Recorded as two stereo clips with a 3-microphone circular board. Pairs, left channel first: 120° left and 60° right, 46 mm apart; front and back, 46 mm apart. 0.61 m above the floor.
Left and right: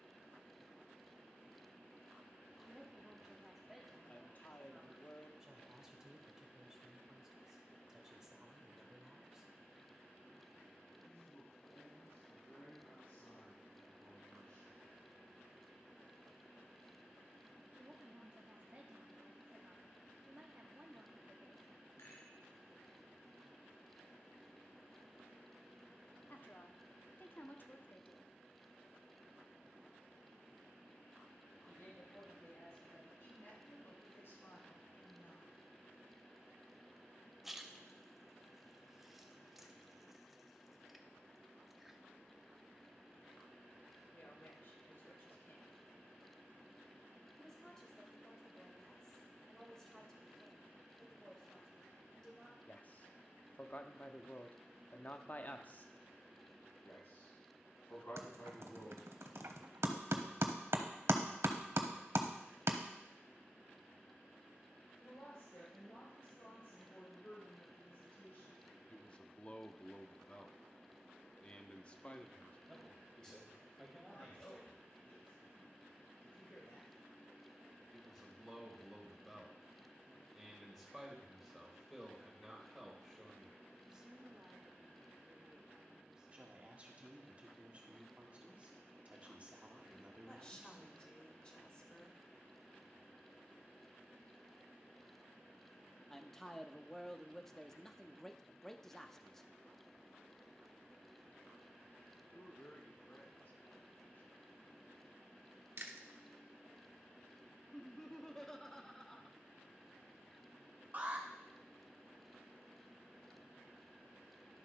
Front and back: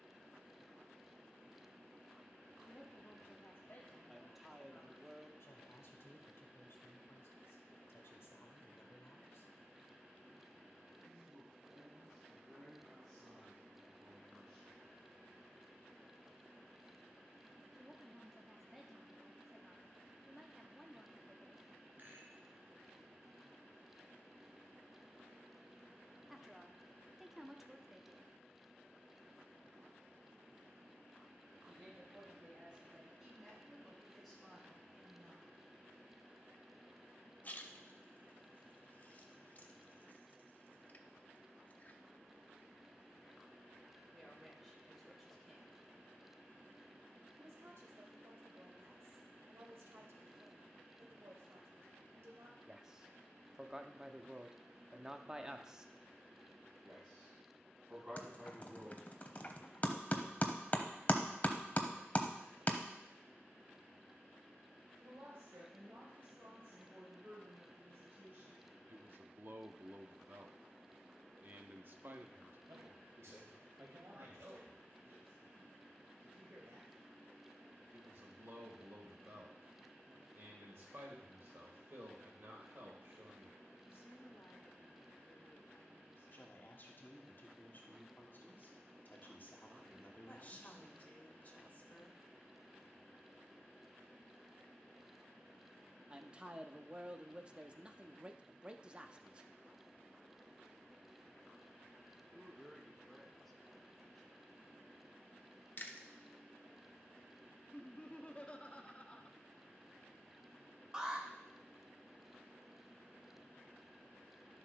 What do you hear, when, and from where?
2.6 s a woman speaking: 25° left, 0.9 m
4.1 s a man speaking: 95° left, 0.9 m
5.4 s a woman speaking: 20° left, 1.6 m
11.0 s a man speaking: 95° left, 4 m
17.7 s a woman speaking: 95° right, 0.9 m
22.0 s a rattle: 135° left, 1.9 m
26.3 s a woman speaking: 100° left, 0.8 m
31.6 s a man speaking: 115° left, 5 m
33.2 s a woman speaking: 95° left, 5 m
37.4 s a splash: 25° left, 0.7 m
44.1 s a woman speaking: 95° left, 2.5 m
47.4 s a woman speaking: 165° right, 2.5 m
52.7 s a man speaking: 110° left, 0.7 m
56.8 s a man speaking: 105° left, 5.5 m
58.2 s typing on a keyboard: 55° right, 0.9 m
65.0 s a woman speaking: 135° left, 2.5 m
68.9 s a man speaking: 170° left, 0.8 m
72.7 s a man speaking: 165° right, 3.5 m
74.1 s a man speaking: 140° left, 2.5 m
77.9 s a man speaking: 150° right, 2 m
83.8 s a woman speaking: 10° left, 1.6 m
86.3 s a woman speaking: 10° right, 1.5 m
90.3 s a woman speaking: 55° left, 1.8 m
96.1 s a man speaking: 175° right, 0.6 m
102.3 s a man speaking: 90° left, 1.6 m
105.8 s chewing: 40° right, 0.9 m
107.7 s laughter: 45° left, 0.8 m
110.9 s an alarm: 110° right, 1.8 m